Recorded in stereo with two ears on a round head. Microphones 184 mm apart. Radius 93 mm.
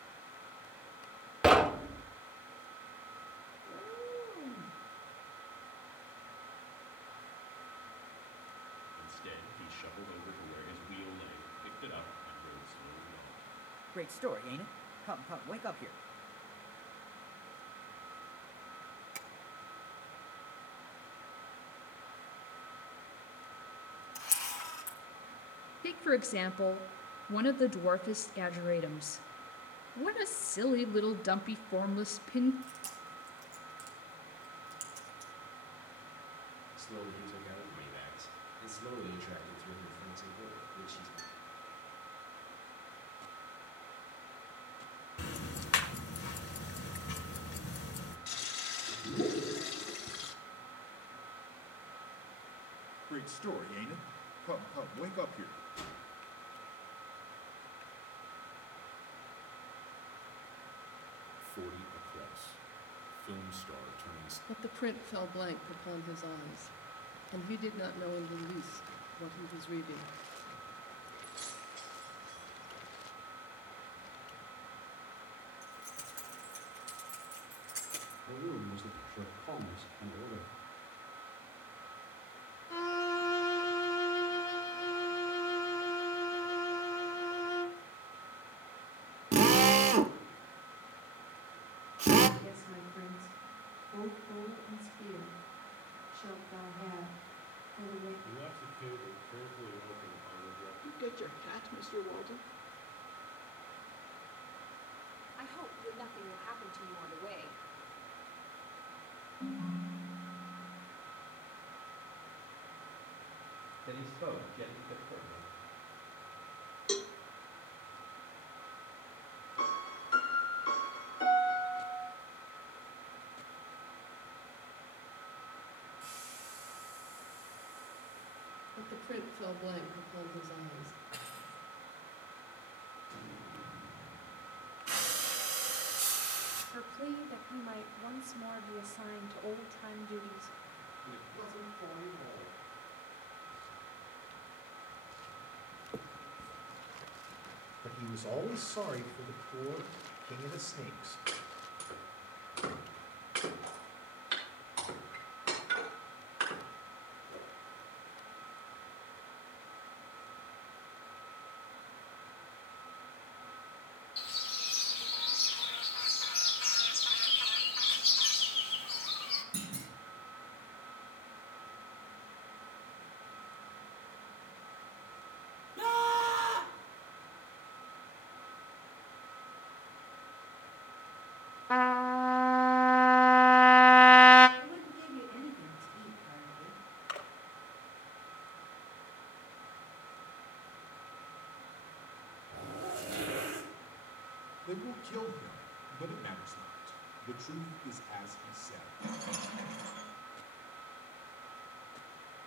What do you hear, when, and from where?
1.4 s knocking: 5° right (ahead or behind), 0.5 m
3.6 s a cat meowing: centre (ahead or behind), 2.5 m
9.0 s a man speaking: 65° left (ahead or behind), 1.8 m
13.9 s a man speaking: 10° right (ahead or behind), 0.5 m
19.1 s tapping: 35° right (ahead or behind), 0.7 m
24.1 s a camera shutter: 15° left (ahead or behind), 2 m
25.8 s a woman speaking: 50° left (ahead or behind), 0.7 m
32.6 s chewing: 55° right (ahead or behind), 2.5 m
36.8 s a man speaking: 40° right (ahead or behind), 5 m
41.2 s a guitar: 85° right, 3 m
45.2 s ticking: 60° left (ahead or behind), 1.6 m
48.3 s a toilet flushing: 65° left (ahead or behind), 2 m
53.1 s a man speaking: 40° left (ahead or behind), 1.2 m
55.8 s a whoosh: 25° left (ahead or behind), 3.5 m
61.4 s a man speaking: 35° right (ahead or behind), 1.3 m
64.5 s a woman speaking: 60° left (ahead or behind), 0.9 m
71.2 s keys jangling: 40° right (ahead or behind), 3.5 m
75.6 s keys jangling: 20° right (ahead or behind), 5 m
78.3 s a man speaking: 50° right (ahead or behind), 1.6 m
82.7 s a violin: 15° left (ahead or behind), 0.7 m
89.3 s a drill: 35° right (ahead or behind), 0.8 m
92.4 s a woman speaking: 15° right (ahead or behind), 4.5 m
98.2 s a man speaking: 10° left (ahead or behind), 5.5 m
100.8 s a man speaking: 50° left (ahead or behind), 1.2 m
105.4 s a woman speaking: centre (ahead or behind), 1.4 m
109.4 s a ringtone: 10° right (ahead or behind), 4 m
113.9 s a man speaking: 40° right (ahead or behind), 3 m
116.9 s a cowbell: 5° left (ahead or behind), 0.7 m
119.6 s a piano: 25° left (ahead or behind), 1.4 m
126.0 s a hiss: 80° right, 7.5 m
128.8 s a woman speaking: 40° right (ahead or behind), 4 m
131.1 s cutlery clinking: 15° right (ahead or behind), 6.5 m
133.1 s an explosion: 30° right (ahead or behind), 5.5 m
134.9 s breathing: 75° right (ahead or behind), 4 m
136.7 s a woman speaking: 50° right (ahead or behind), 1.7 m
141.0 s a man speaking: 60° right (ahead or behind), 8.5 m
145.9 s a finger snap: 15° right (ahead or behind), 0.7 m
147.8 s a man speaking: 10° right (ahead or behind), 2.5 m
151.3 s chopping: 55° right (ahead or behind), 5.5 m
157.3 s a whoosh: 65° right (ahead or behind), 3 m
164.2 s a bird: 30° left (ahead or behind), 1.3 m
169.5 s a clunk: 50° right (ahead or behind), 5.5 m
175.8 s a scream: 35° right (ahead or behind), 3 m
181.7 s a trumpet: 10° left (ahead or behind), 0.6 m
184.6 s a woman speaking: 30° right (ahead or behind), 4 m
187.1 s a splash: 50° left (ahead or behind), 2 m
192.5 s a zipper: 75° right (ahead or behind), 4 m
194.7 s a man speaking: 30° left (ahead or behind), 2 m
199.0 s a rattle: 50° right (ahead or behind), 3 m